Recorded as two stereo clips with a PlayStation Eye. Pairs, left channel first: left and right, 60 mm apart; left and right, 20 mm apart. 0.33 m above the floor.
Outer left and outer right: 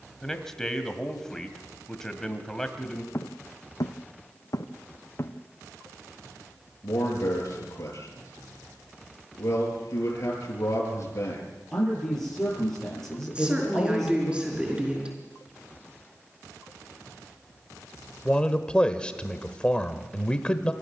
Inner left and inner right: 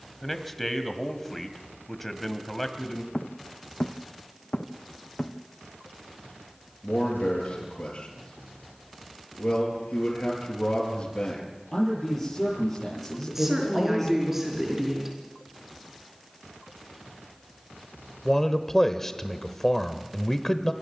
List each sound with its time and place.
0.2 s a man speaking: 10° left (ahead or behind), 1.8 m
3.1 s footsteps: 40° left (ahead or behind), 1.4 m; by 5.3 s 45° left (ahead or behind), 1.9 m
6.8 s a man speaking: 50° left (ahead or behind), 7.5 m
11.7 s a man speaking: 10° left (ahead or behind), 7.5 m
13.3 s a woman speaking: 20° right (ahead or behind), 5 m
18.2 s a man speaking: 15° left (ahead or behind), 1.0 m